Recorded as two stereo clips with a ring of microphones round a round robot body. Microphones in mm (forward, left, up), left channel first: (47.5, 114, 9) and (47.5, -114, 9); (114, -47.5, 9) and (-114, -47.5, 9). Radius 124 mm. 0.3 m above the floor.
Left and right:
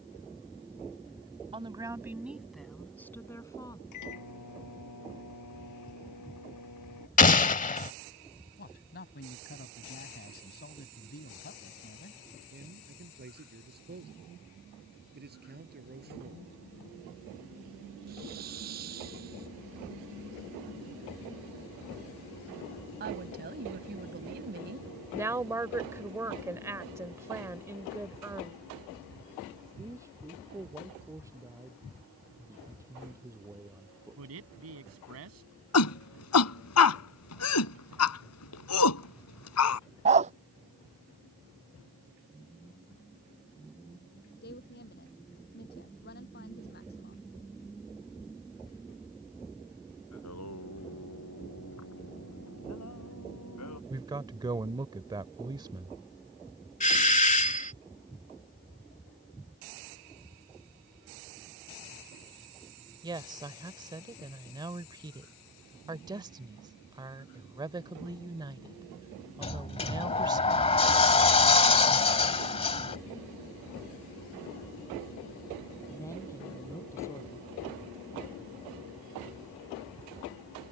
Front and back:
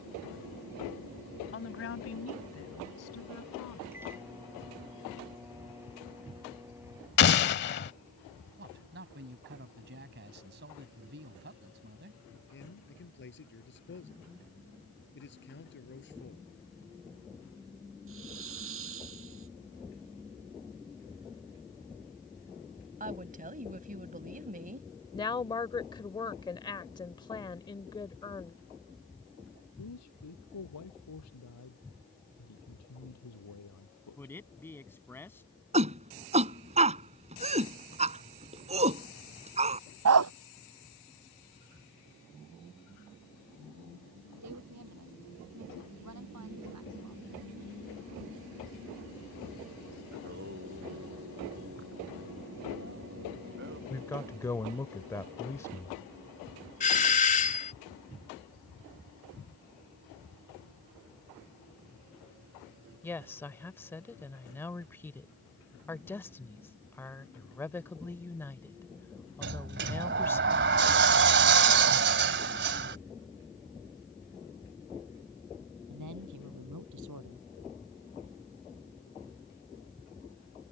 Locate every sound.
1.5 s a woman speaking: 25° right; by 3.8 s 15° left
3.9 s a microwave: 100° left
7.2 s an explosion: 40° left
8.6 s a man speaking: 140° left
12.5 s a man speaking: 40° right
18.1 s a hiss: 150° right
23.0 s a woman speaking: 130° right
25.1 s a woman speaking: 35° right
29.8 s a man speaking: 10° right
34.2 s a man speaking: 80° right
35.7 s a shout: 115° left
40.0 s a dog barking: 155° right
44.4 s a woman speaking: 145° left
50.1 s singing: 130° left
53.9 s a man speaking: 55° right
56.8 s a doorbell: 45° left
63.0 s a woman speaking: 65° right
69.4 s a sliding door: 150° left
75.9 s a man speaking: 170° left